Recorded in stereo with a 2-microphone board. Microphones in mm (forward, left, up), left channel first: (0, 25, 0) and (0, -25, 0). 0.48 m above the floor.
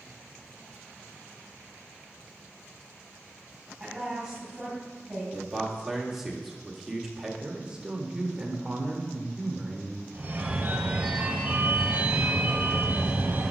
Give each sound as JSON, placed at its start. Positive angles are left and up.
{"t": 3.8, "sound": "a woman speaking", "side_deg": -10, "distance_m": 2.5}
{"t": 5.3, "sound": "a man speaking", "side_deg": -5, "distance_m": 1.1}
{"t": 7.4, "sound": "a man speaking", "side_deg": -15, "distance_m": 1.2}
{"t": 10.1, "sound": "a phone ringing", "side_deg": -35, "distance_m": 1.1}